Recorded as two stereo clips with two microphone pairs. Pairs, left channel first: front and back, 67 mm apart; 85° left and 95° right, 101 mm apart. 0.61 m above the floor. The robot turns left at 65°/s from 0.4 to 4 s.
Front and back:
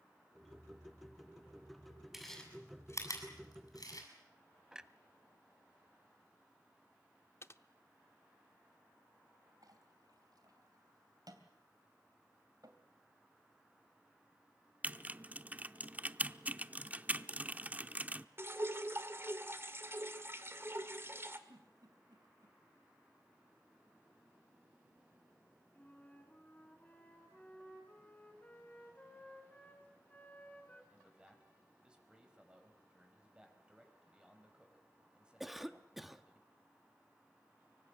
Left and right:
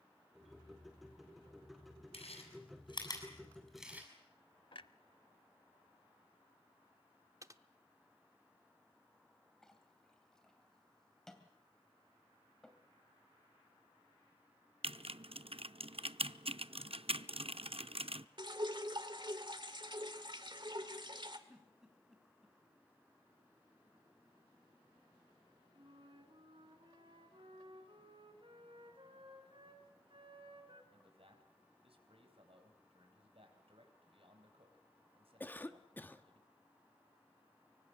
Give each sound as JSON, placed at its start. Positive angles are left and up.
{"t": 2.1, "sound": "chewing", "azimuth_deg": 100, "distance_m": 6.0}
{"t": 4.7, "sound": "a clunk", "azimuth_deg": 100, "distance_m": 0.6}
{"t": 7.4, "sound": "typing on a keyboard", "azimuth_deg": -40, "distance_m": 0.8}
{"t": 9.6, "sound": "a clink", "azimuth_deg": 170, "distance_m": 2.5}
{"t": 14.8, "sound": "typing on a keyboard", "azimuth_deg": -110, "distance_m": 0.5}
{"t": 18.4, "sound": "dripping", "azimuth_deg": -130, "distance_m": 1.8}
{"t": 21.5, "sound": "a giggle", "azimuth_deg": 180, "distance_m": 4.0}
{"t": 25.8, "sound": "a flute", "azimuth_deg": -65, "distance_m": 3.5}
{"t": 30.9, "sound": "a man speaking", "azimuth_deg": -100, "distance_m": 4.5}
{"t": 35.4, "sound": "a cough", "azimuth_deg": 100, "distance_m": 1.1}